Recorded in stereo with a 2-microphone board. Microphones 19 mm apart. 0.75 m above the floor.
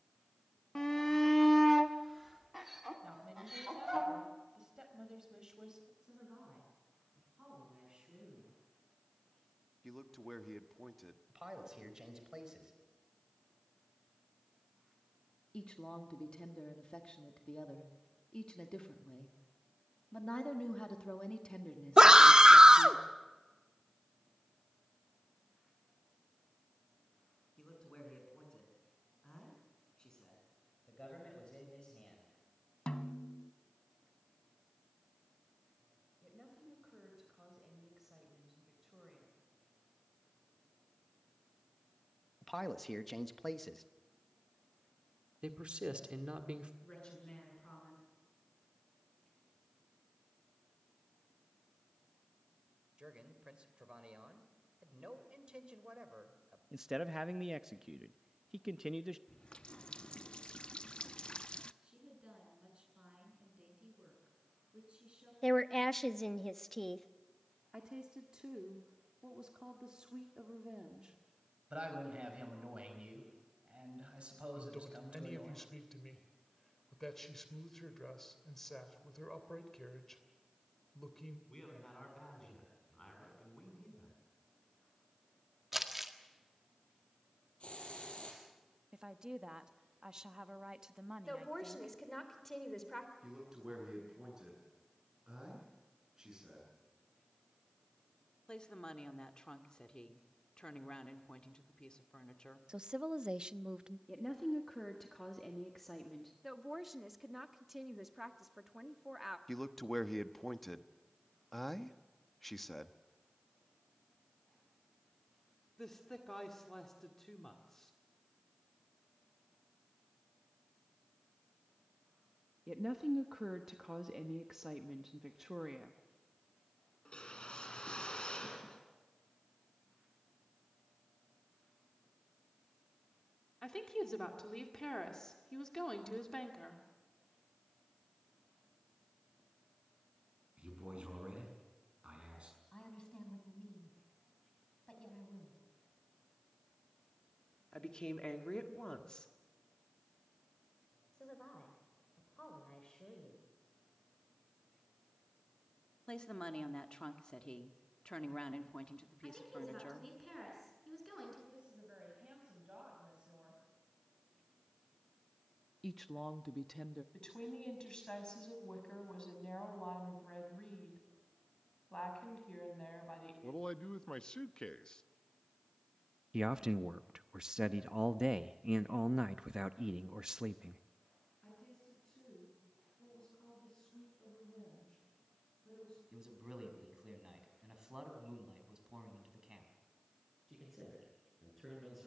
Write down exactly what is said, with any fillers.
Not many days after, the stepmother's wish was survived. Hollow Knife shrewd. He looked to where he had pointed. Pilots here changed places. Each longed to be tender and affectionate to the other, each in a different way. But neither knew how to throw any tenderness. He looked to where he had pointed. Huh? She said. The government was in his hand. Yet nothing occurred to cause any excitement in Victoria. Pilots here changed places. They persist in not being... Wretched man, Prawn. Jurgen, Prince Travanion, had no intention whatever of... Instead of having me executed, he continued to... She had done much fine and dainty work, which she showed... There were ashes in his teeth. I tasted, too, what was called the sweet of revenge. But I wouldn't have him annoying you. And I suppose it has come to any of you speak to me. With that she smoothed her dress and sat with her upright carriage, looking... We haven't had our baths yet. I reckon we need them. If I do that, I shall have a right to the money, The abortionist could not continue this practice. He looked to where he had pointed. Aye, she said. Place the money on that trunk, said he, turning round and pointing to the piece of furniture. So civilization moved... Yet nothing occurred to cause any excitement. The abortionist could not continue his practice for twenty-four hours. He looked to where he had pointed. Aye, she said. This thick ice lasted two months. Yet nothing occurred to cause any excitement in Victoria. I think he is about to leave Paris. He was going to his banker. You boys all ready? I asked. I understand what you mean, but yet I will. I became angry at once. So have I. Hollow Knife shrewd. Place the money on that trunk, said he, turning round and pointing to the piece of furniture. I think he was about to leave Paris. He was going to... This is a very handsome dog, Miss North. Each longed to be tender. Between the interstices of wicker was a narrow line of red reed, blackened here and there by the... What'll I do with my suitcase? He often worked or studied all day and all night without eating or sleeping. I tasted, too, what was called the sweet of revenge. But it was... It was a brilliantly clear night, and a flood of moonlight was pouring into the camp. She considered and turned on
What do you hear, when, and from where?
0.8 s a shout: 30° left (ahead or behind), 1.3 m; by 4.0 s 25° right (ahead or behind), 4 m
3.0 s a woman speaking: 35° right (ahead or behind), 5 m
6.0 s a woman speaking: 30° right (ahead or behind), 8.5 m
9.8 s a man speaking: 10° left (ahead or behind), 1.3 m
11.3 s a man speaking: 35° right (ahead or behind), 4.5 m
15.5 s a woman speaking: 55° left (ahead or behind), 1.7 m
22.0 s a scream: 40° right (ahead or behind), 1.4 m
27.6 s a man speaking: 35° left (ahead or behind), 7.5 m
30.9 s a man speaking: 50° left (ahead or behind), 4.5 m
32.9 s a snare drum: 65° left (ahead or behind), 1.1 m
36.2 s a woman speaking: 20° right (ahead or behind), 3.5 m
42.4 s a man speaking: 10° left (ahead or behind), 1.1 m
45.4 s a man speaking: 75° right (ahead or behind), 1.6 m
46.8 s a woman speaking: 65° left (ahead or behind), 8.5 m
53.0 s a man speaking: 55° right (ahead or behind), 2.5 m
56.7 s a man speaking: 25° right (ahead or behind), 0.5 m
59.3 s a running tap: 60° left (ahead or behind), 0.6 m
61.8 s a woman speaking: 75° right (ahead or behind), 8.5 m
65.4 s a woman speaking: 15° left (ahead or behind), 0.9 m
67.7 s a woman speaking: 55° right (ahead or behind), 1.7 m
71.7 s a man speaking: 80° right, 5.5 m
74.6 s a man speaking: 20° left (ahead or behind), 3 m
81.5 s a man speaking: 35° left (ahead or behind), 8.5 m
85.7 s crumpling: 15° right (ahead or behind), 1.9 m
87.6 s a hiss: 85° left, 5.5 m
88.9 s a woman speaking: 35° right (ahead or behind), 1.1 m
91.3 s a woman speaking: 20° left (ahead or behind), 3 m
93.2 s a man speaking: 40° right (ahead or behind), 9 m
98.5 s a woman speaking: 55° left (ahead or behind), 1.8 m
102.7 s a woman speaking: 50° right (ahead or behind), 0.7 m
104.1 s a woman speaking: 15° left (ahead or behind), 1.6 m
106.4 s a woman speaking: 15° right (ahead or behind), 1.4 m
109.5 s a man speaking: 15° left (ahead or behind), 0.9 m
115.8 s a man speaking: 15° left (ahead or behind), 1.8 m
122.7 s a woman speaking: 20° right (ahead or behind), 1.0 m
127.0 s a whoosh: 60° left (ahead or behind), 3 m
133.6 s a woman speaking: 35° left (ahead or behind), 2.5 m
140.6 s a man speaking: 80° right, 6 m
142.7 s a woman speaking: 55° left (ahead or behind), 4.5 m
147.7 s a woman speaking: 45° left (ahead or behind), 2.0 m
151.1 s a woman speaking: 60° left (ahead or behind), 3 m
156.1 s a woman speaking: 50° left (ahead or behind), 1.5 m
159.2 s a woman speaking: centre (ahead or behind), 8 m
161.5 s a woman speaking: 75° right (ahead or behind), 4.5 m
165.8 s a woman speaking: 5° left (ahead or behind), 0.8 m
167.1 s a woman speaking: 50° left (ahead or behind), 5.5 m
173.4 s a man speaking: 45° left (ahead or behind), 0.7 m
176.3 s a man speaking: 40° right (ahead or behind), 0.5 m
181.4 s a woman speaking: 45° left (ahead or behind), 10 m
186.1 s a man speaking: 30° right (ahead or behind), 4.5 m
190.5 s a man speaking: 15° right (ahead or behind), 8.5 m